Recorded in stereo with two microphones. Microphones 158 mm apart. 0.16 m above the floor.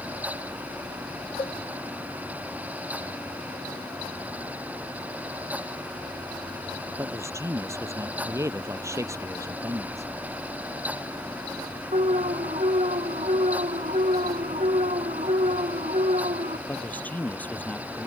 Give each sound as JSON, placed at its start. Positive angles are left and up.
{"t": 1.4, "sound": "a cowbell", "side_deg": 35}
{"t": 7.0, "sound": "a man speaking", "side_deg": -20}
{"t": 11.9, "sound": "an alarm", "side_deg": -45}
{"t": 16.7, "sound": "a man speaking", "side_deg": 10}